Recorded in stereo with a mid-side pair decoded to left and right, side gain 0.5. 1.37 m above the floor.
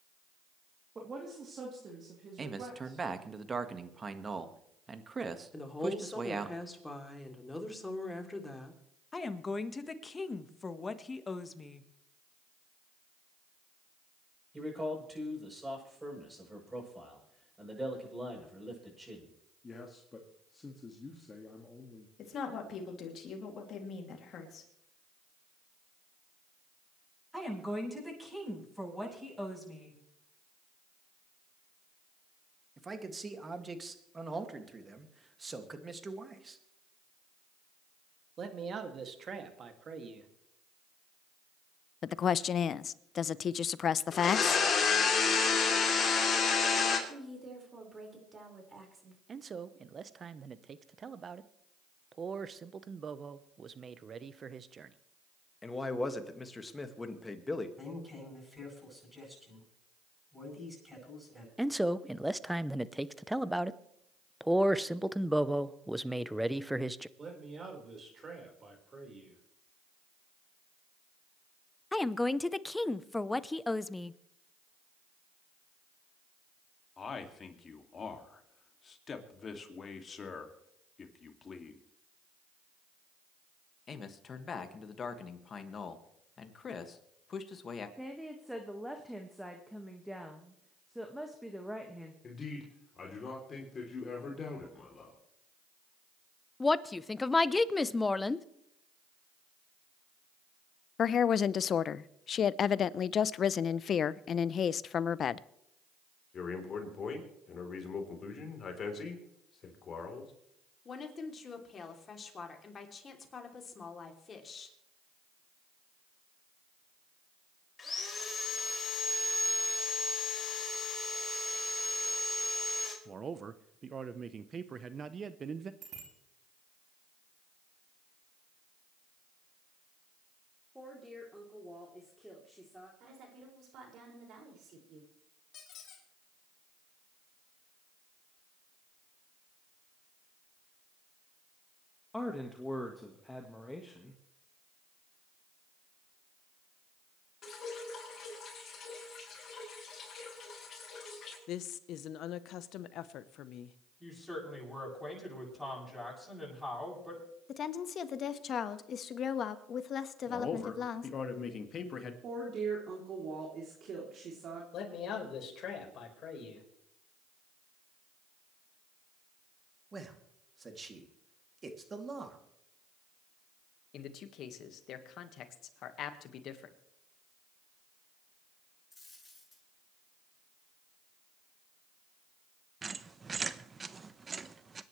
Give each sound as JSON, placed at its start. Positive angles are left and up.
{"t": 0.9, "sound": "a woman speaking", "azimuth_deg": -35, "distance_m": 3.0}
{"t": 2.4, "sound": "a man speaking", "azimuth_deg": -30, "distance_m": 1.6}
{"t": 5.5, "sound": "a woman speaking", "azimuth_deg": 15, "distance_m": 3.0}
{"t": 9.1, "sound": "a woman speaking", "azimuth_deg": 30, "distance_m": 1.4}
{"t": 14.5, "sound": "a man speaking", "azimuth_deg": -10, "distance_m": 8.0}
{"t": 19.6, "sound": "a man speaking", "azimuth_deg": 30, "distance_m": 2.0}
{"t": 22.2, "sound": "a woman speaking", "azimuth_deg": 55, "distance_m": 2.5}
{"t": 27.3, "sound": "a woman speaking", "azimuth_deg": 0, "distance_m": 9.0}
{"t": 32.8, "sound": "a man speaking", "azimuth_deg": -25, "distance_m": 2.0}
{"t": 38.4, "sound": "a man speaking", "azimuth_deg": -45, "distance_m": 2.5}
{"t": 42.0, "sound": "a woman speaking", "azimuth_deg": 50, "distance_m": 0.6}
{"t": 44.1, "sound": "a blender", "azimuth_deg": 45, "distance_m": 3.0}
{"t": 47.1, "sound": "a woman speaking", "azimuth_deg": -25, "distance_m": 5.0}
{"t": 49.3, "sound": "a man speaking", "azimuth_deg": -40, "distance_m": 1.0}
{"t": 55.6, "sound": "a man speaking", "azimuth_deg": 20, "distance_m": 2.0}
{"t": 57.8, "sound": "a man speaking", "azimuth_deg": -5, "distance_m": 10.0}
{"t": 61.6, "sound": "a man speaking", "azimuth_deg": -5, "distance_m": 0.8}
{"t": 67.2, "sound": "a man speaking", "azimuth_deg": -35, "distance_m": 4.5}
{"t": 71.9, "sound": "a woman speaking", "azimuth_deg": 15, "distance_m": 0.7}
{"t": 77.0, "sound": "a man speaking", "azimuth_deg": 40, "distance_m": 2.5}
{"t": 83.9, "sound": "a man speaking", "azimuth_deg": 40, "distance_m": 1.9}
{"t": 88.0, "sound": "a woman speaking", "azimuth_deg": 0, "distance_m": 1.7}
{"t": 92.2, "sound": "a man speaking", "azimuth_deg": 40, "distance_m": 3.5}
{"t": 96.6, "sound": "a woman speaking", "azimuth_deg": 20, "distance_m": 0.8}
{"t": 101.0, "sound": "a woman speaking", "azimuth_deg": 50, "distance_m": 0.6}
{"t": 106.3, "sound": "a man speaking", "azimuth_deg": 45, "distance_m": 3.5}
{"t": 110.8, "sound": "a woman speaking", "azimuth_deg": 40, "distance_m": 3.0}
{"t": 117.8, "sound": "sawing", "azimuth_deg": 30, "distance_m": 3.5}
{"t": 123.0, "sound": "a man speaking", "azimuth_deg": -35, "distance_m": 0.8}
{"t": 125.8, "sound": "a bicycle bell", "azimuth_deg": -60, "distance_m": 6.5}
{"t": 130.8, "sound": "a woman speaking", "azimuth_deg": -5, "distance_m": 3.0}
{"t": 133.0, "sound": "a woman speaking", "azimuth_deg": -65, "distance_m": 6.0}
{"t": 135.5, "sound": "a squeak", "azimuth_deg": 65, "distance_m": 3.5}
{"t": 142.1, "sound": "a man speaking", "azimuth_deg": 10, "distance_m": 1.6}
{"t": 147.4, "sound": "dripping", "azimuth_deg": 50, "distance_m": 7.0}
{"t": 151.5, "sound": "a woman speaking", "azimuth_deg": 70, "distance_m": 0.9}
{"t": 154.0, "sound": "a woman speaking", "azimuth_deg": 5, "distance_m": 8.5}
{"t": 157.5, "sound": "a woman speaking", "azimuth_deg": 55, "distance_m": 1.3}
{"t": 160.3, "sound": "a man speaking", "azimuth_deg": 50, "distance_m": 2.0}
{"t": 162.2, "sound": "a woman speaking", "azimuth_deg": -55, "distance_m": 3.0}
{"t": 164.7, "sound": "a man speaking", "azimuth_deg": 55, "distance_m": 4.5}
{"t": 169.9, "sound": "a man speaking", "azimuth_deg": -30, "distance_m": 2.5}
{"t": 173.9, "sound": "a man speaking", "azimuth_deg": 65, "distance_m": 1.7}
{"t": 178.9, "sound": "a dropped coin", "azimuth_deg": 15, "distance_m": 8.0}
{"t": 182.8, "sound": "a squeak", "azimuth_deg": -30, "distance_m": 0.9}